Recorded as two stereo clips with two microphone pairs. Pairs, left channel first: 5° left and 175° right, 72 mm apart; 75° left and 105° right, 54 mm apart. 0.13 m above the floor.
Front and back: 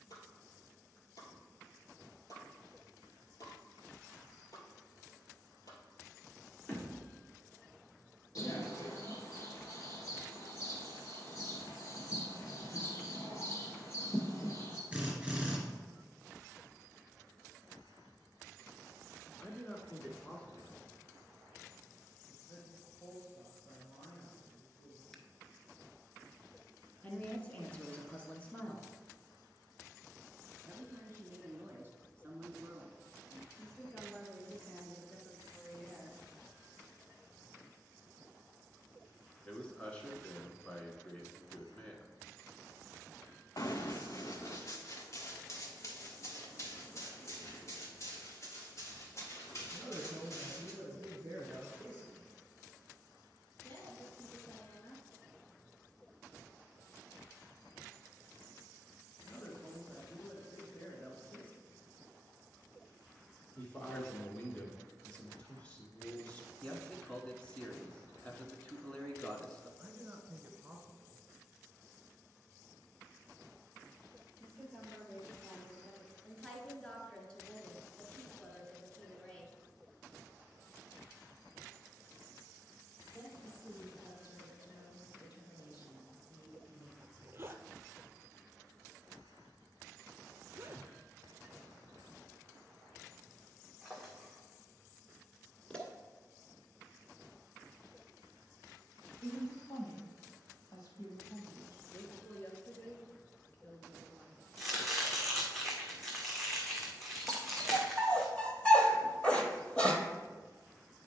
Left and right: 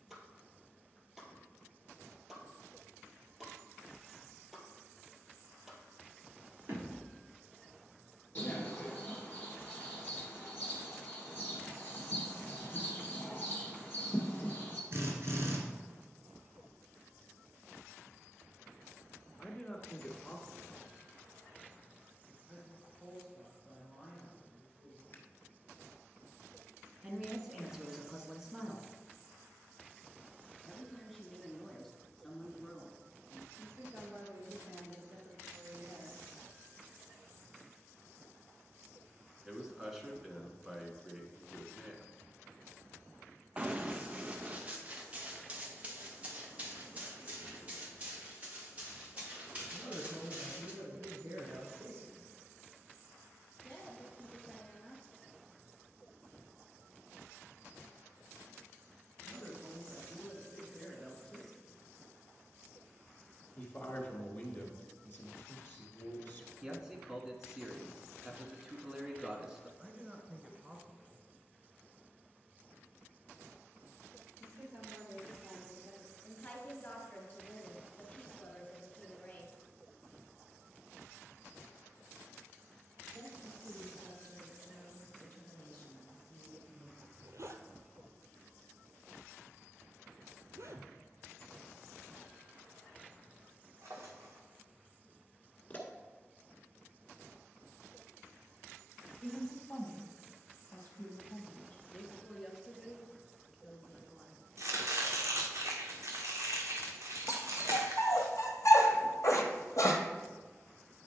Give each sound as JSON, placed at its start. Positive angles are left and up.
{"t": 0.1, "sound": "a pop", "azimuth_deg": -25, "distance_m": 1.8}
{"t": 6.7, "sound": "a thud", "azimuth_deg": -65, "distance_m": 3.5}
{"t": 8.3, "sound": "a bird", "azimuth_deg": 20, "distance_m": 2.0}
{"t": 14.9, "sound": "a drill", "azimuth_deg": -105, "distance_m": 2.5}
{"t": 19.4, "sound": "a man speaking", "azimuth_deg": 55, "distance_m": 1.5}
{"t": 22.3, "sound": "a man speaking", "azimuth_deg": -20, "distance_m": 2.0}
{"t": 25.1, "sound": "scissors", "azimuth_deg": 95, "distance_m": 0.9}
{"t": 27.0, "sound": "a woman speaking", "azimuth_deg": -35, "distance_m": 1.2}
{"t": 30.6, "sound": "a woman speaking", "azimuth_deg": 150, "distance_m": 1.4}
{"t": 33.6, "sound": "a woman speaking", "azimuth_deg": -75, "distance_m": 2.5}
{"t": 39.5, "sound": "a man speaking", "azimuth_deg": -35, "distance_m": 1.2}
{"t": 43.6, "sound": "running footsteps", "azimuth_deg": -35, "distance_m": 0.7}
{"t": 49.7, "sound": "a man speaking", "azimuth_deg": -105, "distance_m": 2.0}
{"t": 53.6, "sound": "a woman speaking", "azimuth_deg": 0, "distance_m": 1.5}
{"t": 59.2, "sound": "a man speaking", "azimuth_deg": 5, "distance_m": 1.4}
{"t": 63.5, "sound": "a man speaking", "azimuth_deg": 65, "distance_m": 1.5}
{"t": 66.6, "sound": "a man speaking", "azimuth_deg": -40, "distance_m": 1.0}
{"t": 69.8, "sound": "a man speaking", "azimuth_deg": -155, "distance_m": 1.1}
{"t": 74.4, "sound": "a woman speaking", "azimuth_deg": -75, "distance_m": 3.0}
{"t": 76.2, "sound": "a woman speaking", "azimuth_deg": 75, "distance_m": 1.8}
{"t": 83.1, "sound": "a woman speaking", "azimuth_deg": 20, "distance_m": 3.5}
{"t": 87.0, "sound": "a zipper", "azimuth_deg": -125, "distance_m": 0.7}
{"t": 93.8, "sound": "a drawer", "azimuth_deg": -80, "distance_m": 2.0}
{"t": 95.7, "sound": "a pop", "azimuth_deg": 75, "distance_m": 1.4}
{"t": 99.2, "sound": "a woman speaking", "azimuth_deg": 20, "distance_m": 3.0}
{"t": 101.8, "sound": "a woman speaking", "azimuth_deg": -15, "distance_m": 1.3}
{"t": 104.6, "sound": "chopping", "azimuth_deg": -85, "distance_m": 1.4}
{"t": 107.3, "sound": "a dog barking", "azimuth_deg": 75, "distance_m": 1.2}